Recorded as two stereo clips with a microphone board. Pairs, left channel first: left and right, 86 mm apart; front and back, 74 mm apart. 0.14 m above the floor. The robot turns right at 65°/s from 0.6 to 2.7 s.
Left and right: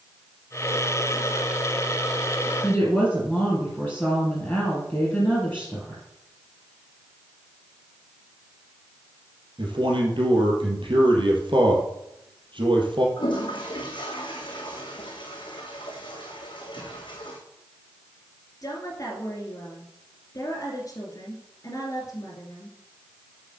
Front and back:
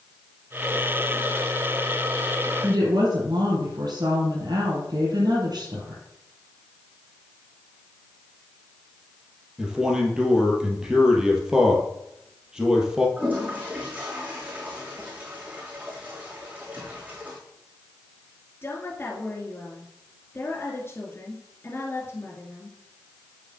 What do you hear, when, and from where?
2.6 s a woman speaking: 155° left, 4.5 m; by 6.0 s 160° left, 4.5 m
9.6 s a man speaking: 100° right, 3 m
13.2 s a toilet flushing: 115° left, 3.5 m
18.6 s a woman speaking: 55° left, 2 m